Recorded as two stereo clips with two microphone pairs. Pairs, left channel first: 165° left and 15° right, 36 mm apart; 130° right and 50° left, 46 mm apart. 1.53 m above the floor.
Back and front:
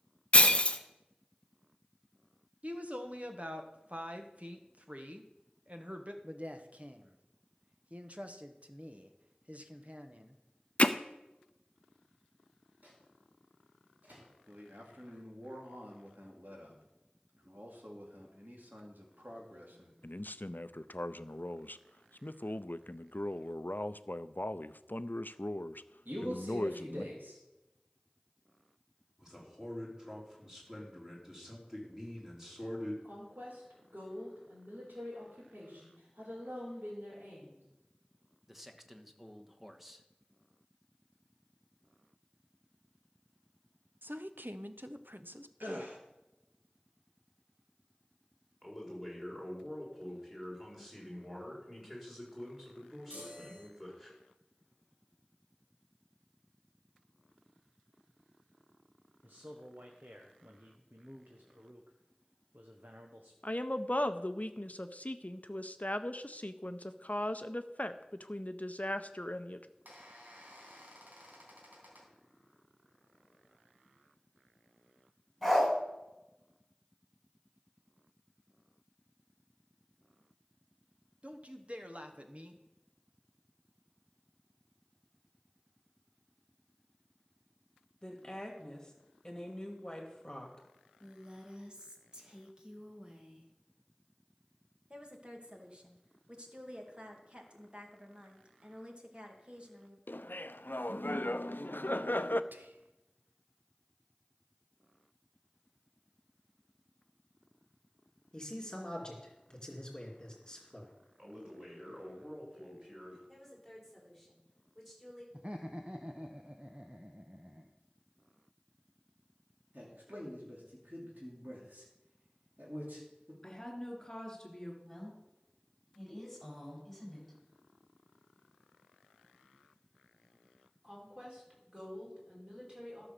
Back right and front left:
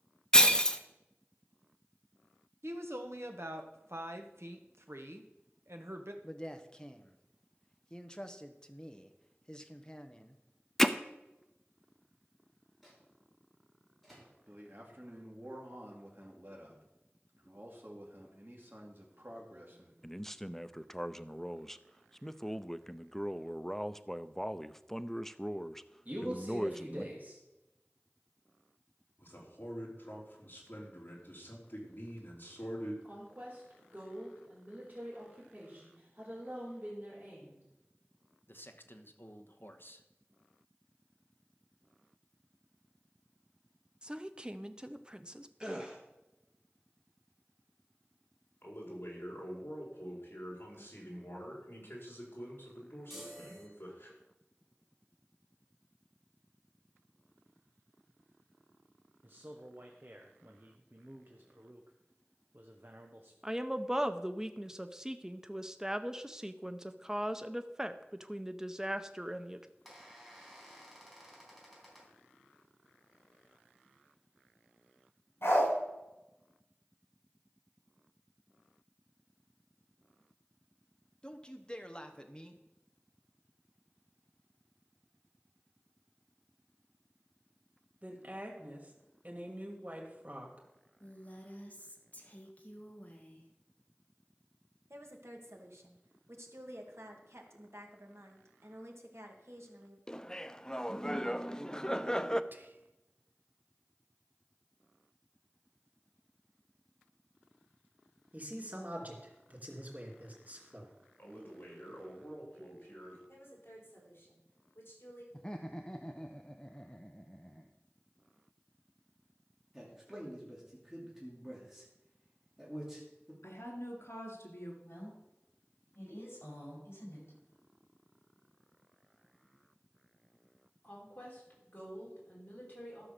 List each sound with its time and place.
0.3 s breaking glass: 165° left, 0.8 m
2.6 s a woman speaking: 35° left, 1.2 m
6.2 s a man speaking: 60° right, 1.0 m
10.8 s hammering: 150° left, 0.6 m
12.8 s a microwave: 45° right, 5 m
14.5 s a man speaking: 10° left, 2.5 m
20.0 s a man speaking: 145° left, 0.5 m
26.1 s a man speaking: 5° right, 2.5 m
29.2 s a man speaking: 90° right, 3.5 m
33.0 s a woman speaking: straight ahead, 4 m
38.5 s a man speaking: 100° right, 1.1 m
44.0 s a woman speaking: 20° right, 0.7 m
45.6 s a gasp: 25° right, 1.9 m
48.6 s a man speaking: 95° right, 5 m
53.1 s a chime: 40° right, 3.5 m
59.2 s a man speaking: 10° left, 1.0 m
63.4 s a woman speaking: 125° left, 0.6 m
69.8 s a squeak: 40° right, 3.5 m
75.4 s a dog barking: 100° right, 5.5 m
81.2 s a man speaking: 65° right, 0.9 m
88.0 s a woman speaking: 100° left, 2 m
91.0 s a woman speaking: 80° right, 2 m
94.9 s a woman speaking: 45° left, 1.9 m
100.1 s laughter: 155° left, 0.6 m
102.5 s whispering: 5° left, 1.0 m
108.3 s a man speaking: 100° left, 3 m
111.2 s a man speaking: 80° right, 6 m
113.3 s a woman speaking: 95° right, 5.5 m
115.3 s laughter: 60° right, 0.8 m
119.7 s a man speaking: 35° right, 3 m
123.4 s a woman speaking: 125° right, 3 m
124.8 s a woman speaking: 100° right, 7.5 m
130.8 s a woman speaking: 80° right, 6 m